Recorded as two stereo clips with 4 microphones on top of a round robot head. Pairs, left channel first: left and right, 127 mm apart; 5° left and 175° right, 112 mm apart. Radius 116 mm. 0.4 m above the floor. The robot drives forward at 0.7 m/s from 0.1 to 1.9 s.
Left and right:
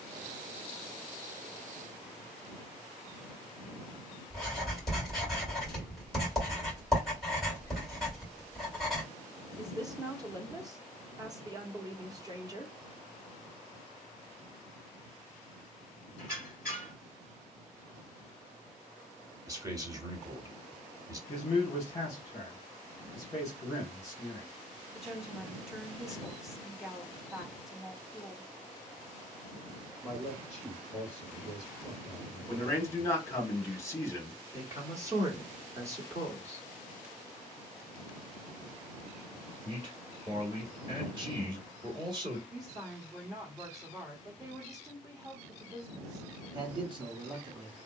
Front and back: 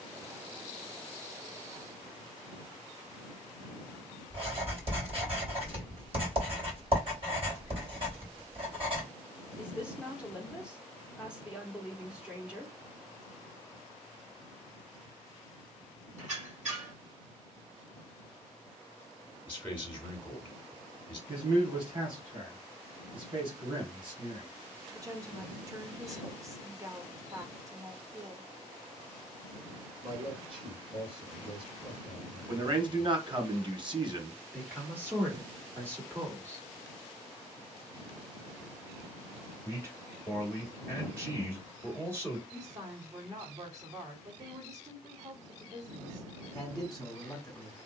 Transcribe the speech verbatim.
Is this Mount Olympus? Asked the unbelieving stranger. His face is wrinkled. His, his mood was taciturn. His face grim and sneering. The gentleman turned his horse and galloped back to Montpellier. My left cheek also was plucked out. When the rains do not come in due season, they come assorted, I suppose. Wheat, barley, and cheese were also... These signs were not works of art, but they were distinctly helpful to business. Van did so reluctantly.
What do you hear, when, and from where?
4.3 s writing: straight behind, 2.0 m
9.6 s a woman speaking: 105° right, 1.0 m
16.2 s a squeak: 175° left, 1.2 m
19.5 s a man speaking: 60° right, 1.2 m
21.3 s a man speaking: 145° left, 1.2 m
24.9 s a woman speaking: 175° right, 0.8 m
30.0 s a man speaking: 170° right, 2 m
32.5 s a man speaking: 150° left, 1.1 m
34.5 s a woman speaking: 130° right, 1.5 m
39.6 s a man speaking: 120° right, 1.9 m
42.5 s a woman speaking: 135° right, 1.6 m
46.5 s a man speaking: 80° right, 1.6 m